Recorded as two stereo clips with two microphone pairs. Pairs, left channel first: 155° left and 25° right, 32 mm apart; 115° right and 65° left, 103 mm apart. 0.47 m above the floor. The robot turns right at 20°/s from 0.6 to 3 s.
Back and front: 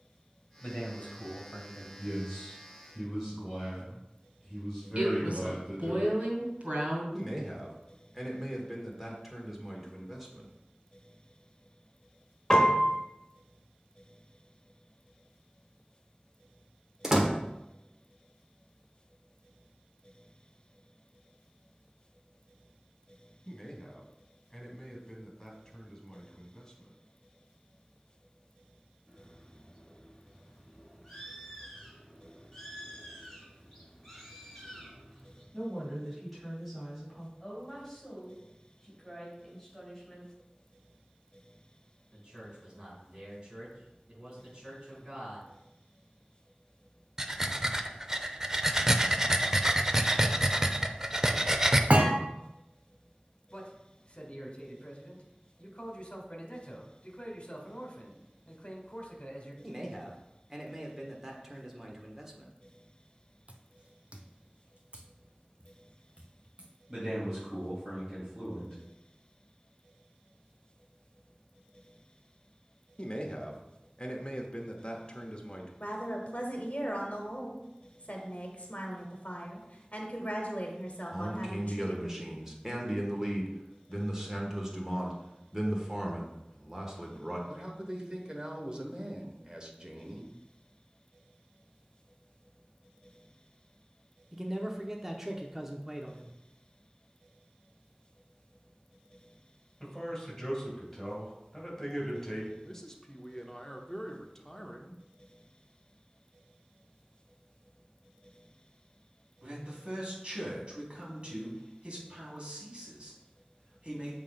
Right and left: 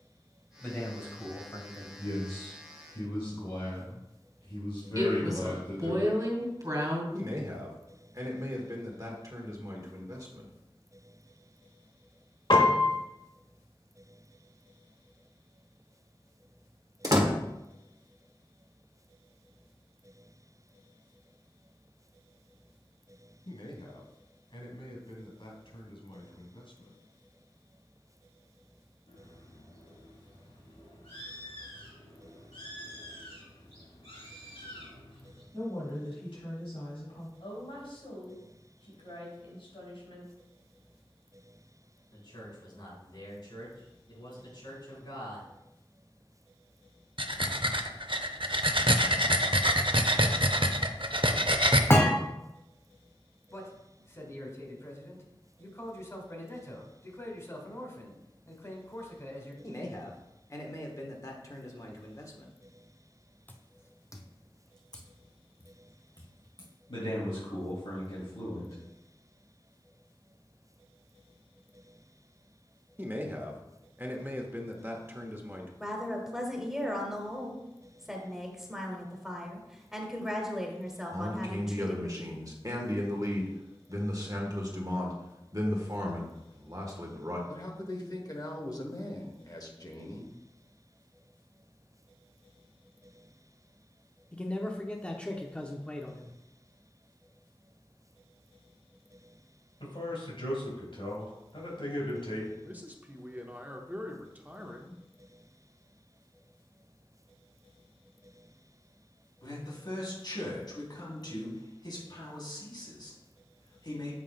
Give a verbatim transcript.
But then it was cool for him. Yes, he was glad. He was very It was a glad that there- boiling He brown. may have, and it may have been that that turned his mind to investment. He may have, and it may have been that that turned his mind to investment. No wonder that he turned his eyes upon. Oh, my soul, she cried in astonishment. The church was not their church, it was the church of God. But, said the irritated president, you called yourself Benedetto, declared yourself an orphan, and claimed Corsica as your... He may have, and it may have been that that turned his mind to investment. But Dan was cool, frank, and fluent. He may have, and it may have been that that turned his mind. Rather a pleasant year on the whole, said Meg, smiling at the fire, and congratulating herself on, on having... came the other machines, Andy in the lead, then the Santos Dumont, then the Farman, lastly the Wright. But how could they think an owl was a man? Asked Janie. You can never forget that trick your cousin played on him. So far as Sir Joseph could tell, how did thing had been taken? Missus Pee-wee and I are very retiring. When the first church we come to, his power ceases. He may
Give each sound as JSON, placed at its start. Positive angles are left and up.
{"t": 0.6, "sound": "a man speaking", "azimuth_deg": 180, "distance_m": 2.5}
{"t": 2.0, "sound": "a man speaking", "azimuth_deg": -130, "distance_m": 2.0}
{"t": 5.0, "sound": "a woman speaking", "azimuth_deg": 15, "distance_m": 2.5}
{"t": 7.1, "sound": "a man speaking", "azimuth_deg": 55, "distance_m": 1.6}
{"t": 12.5, "sound": "a piano", "azimuth_deg": -130, "distance_m": 1.3}
{"t": 17.0, "sound": "a door slam", "azimuth_deg": 35, "distance_m": 1.1}
{"t": 23.4, "sound": "a man speaking", "azimuth_deg": -135, "distance_m": 3.0}
{"t": 29.1, "sound": "a bird", "azimuth_deg": -115, "distance_m": 3.0}
{"t": 35.5, "sound": "a woman speaking", "azimuth_deg": -115, "distance_m": 4.0}
{"t": 37.4, "sound": "a woman speaking", "azimuth_deg": -125, "distance_m": 3.5}
{"t": 42.1, "sound": "a man speaking", "azimuth_deg": -85, "distance_m": 4.0}
{"t": 47.2, "sound": "breathing", "azimuth_deg": 45, "distance_m": 0.5}
{"t": 51.9, "sound": "a thud", "azimuth_deg": -55, "distance_m": 1.0}
{"t": 53.5, "sound": "a man speaking", "azimuth_deg": -170, "distance_m": 1.6}
{"t": 59.6, "sound": "a man speaking", "azimuth_deg": -90, "distance_m": 1.3}
{"t": 63.5, "sound": "footsteps", "azimuth_deg": -50, "distance_m": 0.7}
{"t": 66.9, "sound": "a man speaking", "azimuth_deg": -105, "distance_m": 3.0}
{"t": 73.0, "sound": "a man speaking", "azimuth_deg": 120, "distance_m": 0.9}
{"t": 75.8, "sound": "a woman speaking", "azimuth_deg": 150, "distance_m": 1.2}
{"t": 81.1, "sound": "a man speaking", "azimuth_deg": 40, "distance_m": 1.5}
{"t": 87.5, "sound": "a man speaking", "azimuth_deg": -80, "distance_m": 1.3}
{"t": 94.3, "sound": "a man speaking", "azimuth_deg": -70, "distance_m": 0.7}
{"t": 99.8, "sound": "a man speaking", "azimuth_deg": -125, "distance_m": 3.0}
{"t": 102.6, "sound": "a man speaking", "azimuth_deg": 105, "distance_m": 0.8}
{"t": 109.4, "sound": "a man speaking", "azimuth_deg": -80, "distance_m": 3.0}